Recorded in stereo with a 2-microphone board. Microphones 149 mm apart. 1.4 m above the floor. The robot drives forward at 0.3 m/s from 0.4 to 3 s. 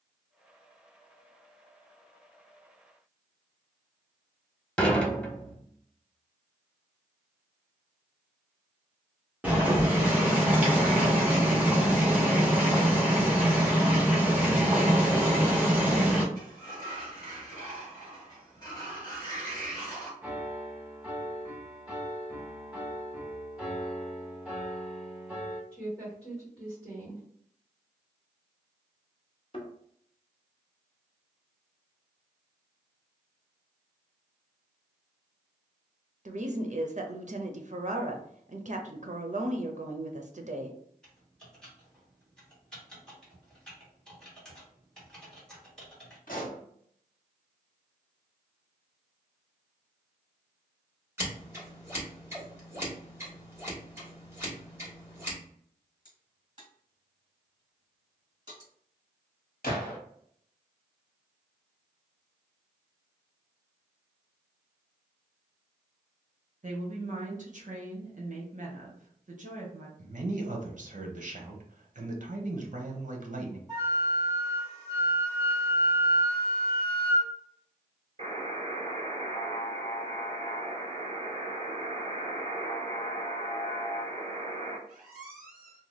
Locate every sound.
4.8 s dishes clattering: 10° left (ahead or behind), 0.7 m
9.4 s boiling: 10° right (ahead or behind), 1.0 m
16.4 s a sliding door: 25° left (ahead or behind), 1.3 m
20.2 s a piano: 5° right (ahead or behind), 0.8 m
25.7 s a woman speaking: 10° left (ahead or behind), 1.4 m
29.5 s a thud: 35° left (ahead or behind), 0.8 m
36.2 s a woman speaking: 55° right (ahead or behind), 0.5 m
41.0 s typing on a keyboard: 5° left (ahead or behind), 1.4 m
46.3 s a pop: 65° left (ahead or behind), 1.2 m
51.2 s scissors: 15° right (ahead or behind), 1.4 m
56.0 s a crack: 30° right (ahead or behind), 1.6 m
59.6 s a gunshot: 75° left (ahead or behind), 1.1 m
66.6 s a woman speaking: 55° right (ahead or behind), 0.8 m
70.0 s a man speaking: 55° right (ahead or behind), 0.8 m
73.7 s a flute: 25° right (ahead or behind), 1.0 m
78.2 s a buzzer: 45° right (ahead or behind), 1.7 m
84.9 s a squeak: 5° right (ahead or behind), 1.4 m